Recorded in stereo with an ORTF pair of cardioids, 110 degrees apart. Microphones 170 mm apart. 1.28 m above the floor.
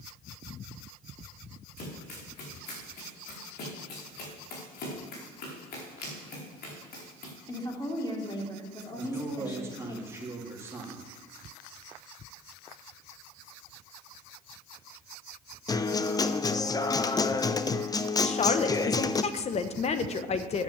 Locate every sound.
1.8 s running footsteps: 65° left, 5 m
7.5 s a woman speaking: 25° left, 3 m
9.0 s a man speaking: 15° right, 3 m
15.7 s a guitar: 20° left, 0.6 m
18.2 s a woman speaking: 40° left, 1.0 m